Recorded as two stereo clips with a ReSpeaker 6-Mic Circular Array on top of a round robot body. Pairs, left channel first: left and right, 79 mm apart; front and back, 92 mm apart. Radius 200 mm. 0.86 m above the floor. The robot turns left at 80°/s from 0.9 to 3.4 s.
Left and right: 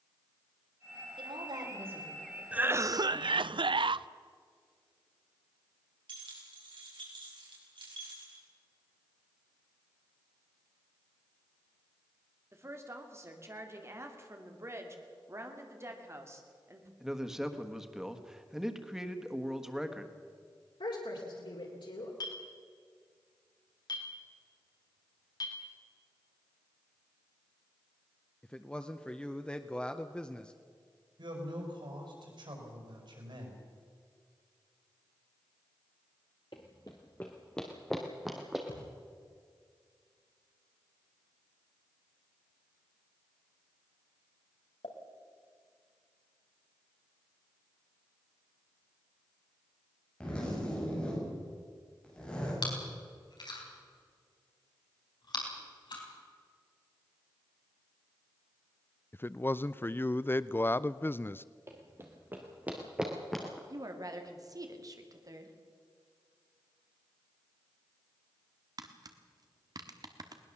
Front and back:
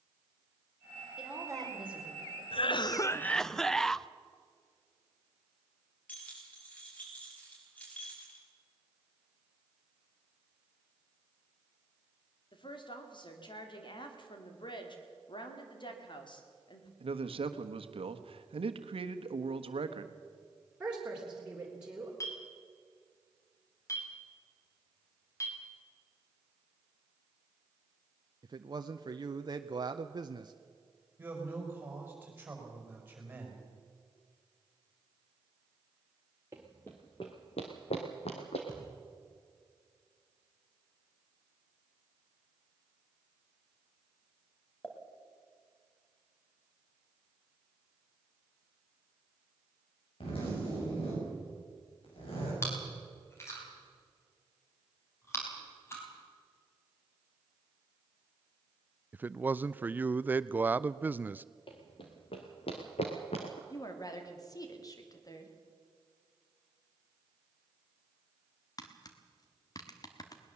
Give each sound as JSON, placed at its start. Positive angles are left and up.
{"t": 1.2, "sound": "a woman speaking", "azimuth_deg": -95, "distance_m": 3.5}
{"t": 2.5, "sound": "a cough", "azimuth_deg": -15, "distance_m": 0.6}
{"t": 6.1, "sound": "keys jangling", "azimuth_deg": -75, "distance_m": 5.5}
{"t": 12.5, "sound": "a woman speaking", "azimuth_deg": -35, "distance_m": 2.5}
{"t": 17.0, "sound": "a man speaking", "azimuth_deg": -175, "distance_m": 1.5}
{"t": 20.8, "sound": "a woman speaking", "azimuth_deg": 100, "distance_m": 3.0}
{"t": 22.2, "sound": "a clink", "azimuth_deg": 55, "distance_m": 3.0}
{"t": 28.4, "sound": "a man speaking", "azimuth_deg": 165, "distance_m": 1.0}
{"t": 31.2, "sound": "a man speaking", "azimuth_deg": -110, "distance_m": 5.5}
{"t": 36.5, "sound": "running footsteps", "azimuth_deg": 120, "distance_m": 0.9}
{"t": 38.7, "sound": "a thud", "azimuth_deg": 70, "distance_m": 6.5}
{"t": 44.8, "sound": "a pop", "azimuth_deg": 80, "distance_m": 1.9}
{"t": 50.2, "sound": "a zipper", "azimuth_deg": 10, "distance_m": 8.5}
{"t": 52.6, "sound": "chewing", "azimuth_deg": 60, "distance_m": 4.0}
{"t": 59.1, "sound": "a man speaking", "azimuth_deg": 125, "distance_m": 0.6}
{"t": 61.7, "sound": "running footsteps", "azimuth_deg": -35, "distance_m": 1.9}
{"t": 63.7, "sound": "a woman speaking", "azimuth_deg": -50, "distance_m": 2.5}
{"t": 68.8, "sound": "tapping", "azimuth_deg": -50, "distance_m": 1.4}